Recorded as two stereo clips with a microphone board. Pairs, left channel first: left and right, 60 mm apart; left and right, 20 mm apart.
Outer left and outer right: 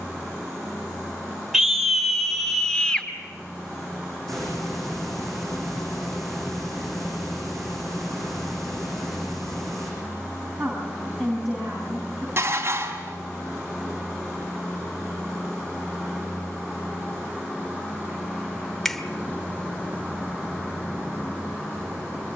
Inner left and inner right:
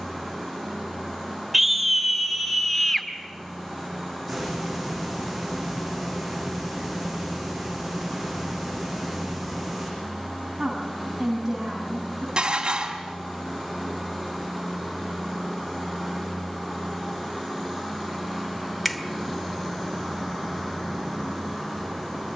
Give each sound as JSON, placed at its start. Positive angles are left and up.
{"t": 1.5, "sound": "a scream", "side_deg": -5, "distance_m": 3.0}
{"t": 4.2, "sound": "a hiss", "side_deg": 5, "distance_m": 8.0}
{"t": 10.6, "sound": "a woman speaking", "side_deg": -5, "distance_m": 5.0}
{"t": 12.4, "sound": "dishes clattering", "side_deg": -45, "distance_m": 3.5}
{"t": 18.9, "sound": "a finger snap", "side_deg": 5, "distance_m": 1.3}